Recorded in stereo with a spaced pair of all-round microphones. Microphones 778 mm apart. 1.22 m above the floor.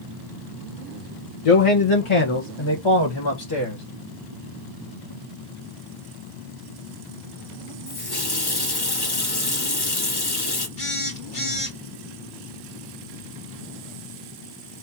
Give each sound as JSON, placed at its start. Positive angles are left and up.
{"t": 1.4, "sound": "a man speaking", "side_deg": 45, "distance_m": 1.0}
{"t": 7.9, "sound": "a running tap", "side_deg": 30, "distance_m": 1.3}
{"t": 10.8, "sound": "a phone buzzing", "side_deg": 50, "distance_m": 2.5}